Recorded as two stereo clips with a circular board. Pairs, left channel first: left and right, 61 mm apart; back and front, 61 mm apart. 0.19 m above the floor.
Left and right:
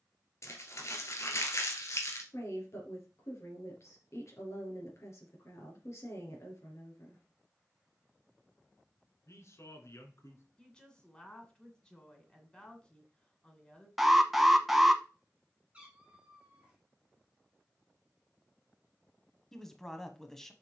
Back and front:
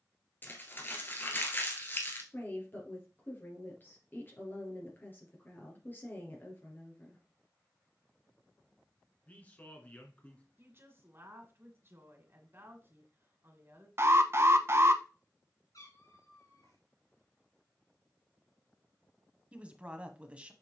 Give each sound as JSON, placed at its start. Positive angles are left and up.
{"t": 0.4, "sound": "crumpling", "azimuth_deg": 125, "distance_m": 2.0}
{"t": 2.3, "sound": "a woman speaking", "azimuth_deg": 125, "distance_m": 3.5}
{"t": 9.3, "sound": "a man speaking", "azimuth_deg": 120, "distance_m": 2.0}
{"t": 10.6, "sound": "a woman speaking", "azimuth_deg": 20, "distance_m": 2.0}
{"t": 14.0, "sound": "an alarm", "azimuth_deg": -5, "distance_m": 1.0}
{"t": 15.7, "sound": "a cat meowing", "azimuth_deg": -165, "distance_m": 4.0}
{"t": 19.5, "sound": "a man speaking", "azimuth_deg": 15, "distance_m": 1.0}